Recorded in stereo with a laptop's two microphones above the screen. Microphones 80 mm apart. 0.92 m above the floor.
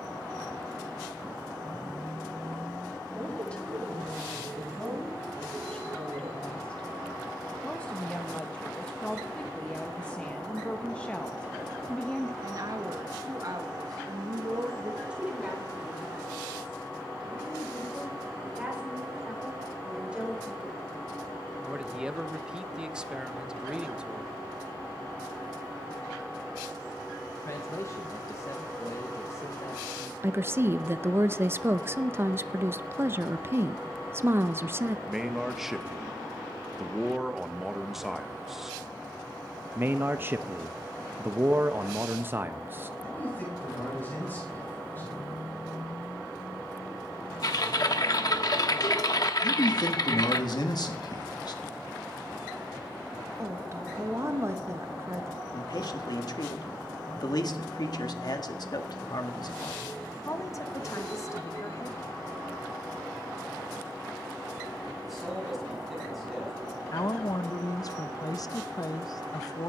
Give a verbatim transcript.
Most of the young lecturers crawled quickly out of the sand and broken shells and began an hour, two hours, and we rode with two rapid Nor did he ever repeat the experiment of reading to her. Translation of the seventh way of Saint I perceived that the words they spoke sometimes produced pleasure or pain, smiles or sadness. Maynard Shipley, The War on Modern Science. Maynard Shipley, The War on Modern Science. What do you think the word is inside? What do you think Bernard is innocent? Oh, don't go on like that, cried the impatiently entreated. The least of creatures adds its note to the harmonies of life. Only took the time to study her head. Our wanderings from place to place afford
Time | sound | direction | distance
3.1 | a woman speaking | 10° left (ahead or behind) | 9 m
7.6 | a woman speaking | 15° left (ahead or behind) | 0.6 m
12.4 | a woman speaking | 50° right (ahead or behind) | 0.9 m
15.0 | a woman speaking | 15° right (ahead or behind) | 3.5 m
21.6 | a man speaking | 10° right (ahead or behind) | 0.7 m
27.4 | a man speaking | 35° left (ahead or behind) | 1.0 m
30.2 | a woman speaking | 30° right (ahead or behind) | 0.6 m
35.1 | a man speaking | 5° right (ahead or behind) | 0.7 m
39.8 | a man speaking | 30° right (ahead or behind) | 0.5 m
43.0 | a man speaking | 25° left (ahead or behind) | 5.5 m
47.4 | typing on a keyboard | 55° left (ahead or behind) | 0.9 m
49.4 | a man speaking | 60° left (ahead or behind) | 1.4 m
53.4 | a woman speaking | 35° right (ahead or behind) | 1.1 m
55.5 | a man speaking | 55° left (ahead or behind) | 1.6 m
60.2 | a woman speaking | 40° left (ahead or behind) | 1.3 m
65.0 | a man speaking | centre (ahead or behind) | 6 m
66.9 | a woman speaking | 50° left (ahead or behind) | 0.6 m